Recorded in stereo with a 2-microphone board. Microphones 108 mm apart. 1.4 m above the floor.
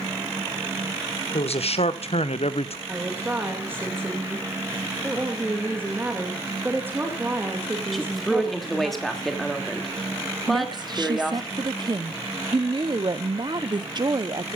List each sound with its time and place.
1.3 s a man speaking: 65° left (ahead or behind), 1.6 m
2.9 s a woman speaking: 20° right (ahead or behind), 2.5 m
7.9 s a woman speaking: centre (ahead or behind), 2.5 m
10.5 s a woman speaking: 40° right (ahead or behind), 0.9 m